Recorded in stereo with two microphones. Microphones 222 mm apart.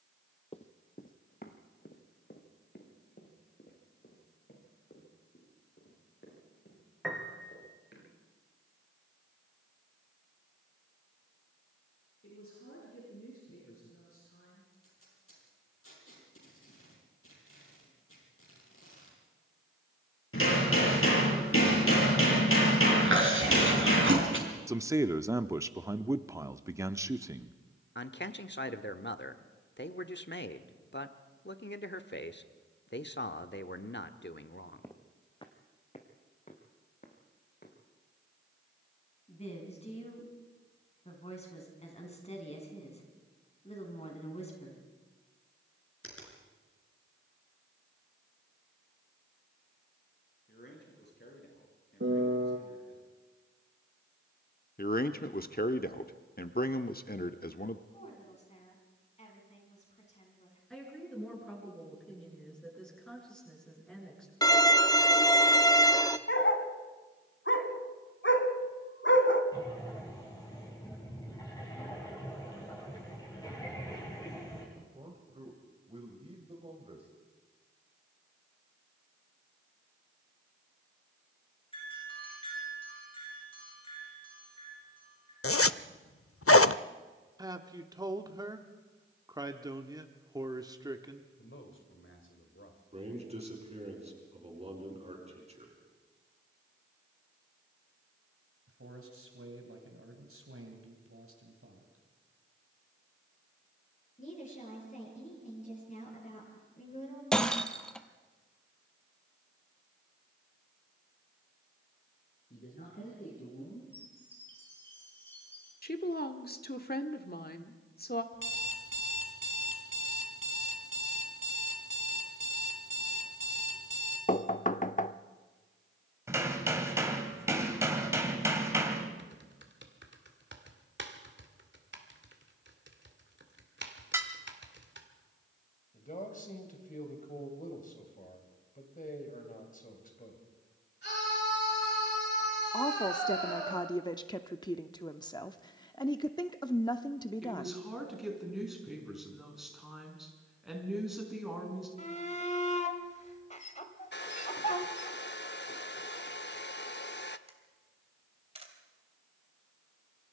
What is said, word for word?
It was hard to get the newspapers in those times. Some sailors ambushed behind woodpiles began shooting. On catching sight of their mother, they were dismayed, but looking into her face, they saw they were not doing wrong. Bibbs, do you... Her voice was as unsteady as his, little more than a whisper. The arrangement was carried out, and Brigham was entered as... The arrangement was carried out, and Brigham was entered as one of... Poor little Sarah. Everything was pretend with her. I agree the more probable opinion is that this consciousness is annexed. Front group will leave the Congress. Have you told her? Cried Donia, horror-stricken. The most romantic of rough. Strange disappearance of a London art teacher. The forest swayed like an ardent swain lost in thought. Neither shall I say anything just now about little... He does not hesitate to wound. She belongs to a friend of mine, so I... The dogs seem to feel the cold little so far, but they are not so exposed. Awful, Stepan Arkadyevitch kept repeating to himself, and he could think of nothing to be done. It was hard to get the newspapers in those times, and news of the armies...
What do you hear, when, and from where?
0.5 s running footsteps: 30° left (ahead or behind), 1.2 m; by 8.0 s 55° left (ahead or behind), 11 m
7.0 s a piano: centre (ahead or behind), 2.5 m
12.2 s a woman speaking: 75° left (ahead or behind), 7 m
14.7 s tape being pulled: 80° left, 7 m
20.3 s hammering: 75° left (ahead or behind), 7.5 m
23.1 s chewing: 65° right (ahead or behind), 4.5 m
24.7 s a man speaking: 15° right (ahead or behind), 0.8 m
27.9 s a man speaking: 55° left (ahead or behind), 1.0 m
34.8 s footsteps: 10° left (ahead or behind), 1.8 m; by 37.8 s 45° left (ahead or behind), 3.5 m
39.3 s a woman speaking: 30° left (ahead or behind), 5 m
46.0 s a finger snap: 85° left, 5.5 m
50.5 s a man speaking: 50° left (ahead or behind), 8 m
52.0 s a piano: 60° right (ahead or behind), 3.5 m
54.8 s a man speaking: 45° left (ahead or behind), 0.9 m
57.9 s a woman speaking: 30° left (ahead or behind), 6 m
60.7 s a woman speaking: 5° left (ahead or behind), 8 m
64.4 s a violin: 20° left (ahead or behind), 0.9 m
66.3 s a dog barking: 60° left (ahead or behind), 1.5 m
69.5 s breathing: 15° left (ahead or behind), 8 m
74.8 s a man speaking: 25° right (ahead or behind), 3 m
81.7 s a doorbell: 25° left (ahead or behind), 8.5 m
85.4 s a zipper: 85° left, 0.5 m
87.4 s a man speaking: 15° right (ahead or behind), 1.2 m
91.4 s a man speaking: 65° left (ahead or behind), 3 m
92.9 s a man speaking: 30° right (ahead or behind), 6.5 m
98.7 s a man speaking: 75° right (ahead or behind), 3 m
104.2 s a woman speaking: 35° left (ahead or behind), 9.5 m
107.3 s breaking glass: 5° left (ahead or behind), 1.3 m
112.5 s a man speaking: 40° left (ahead or behind), 6.5 m
113.9 s a chime: 10° left (ahead or behind), 4 m
115.8 s a woman speaking: 45° left (ahead or behind), 1.4 m
118.3 s an alarm clock: 65° left (ahead or behind), 3 m
124.3 s knocking: 35° left (ahead or behind), 0.6 m
126.3 s hammering: 15° right (ahead or behind), 2 m
129.2 s typing on a keyboard: 55° right (ahead or behind), 2 m
134.1 s dishes clattering: 10° right (ahead or behind), 1.9 m
135.9 s a man speaking: 40° left (ahead or behind), 3.5 m
141.0 s a scream: 55° left (ahead or behind), 8.5 m
142.7 s a woman speaking: 20° left (ahead or behind), 0.8 m
147.4 s a woman speaking: centre (ahead or behind), 5.5 m
152.0 s a shout: 30° left (ahead or behind), 2 m
154.1 s a hair dryer: 55° left (ahead or behind), 0.7 m
157.5 s a camera shutter: 25° right (ahead or behind), 3 m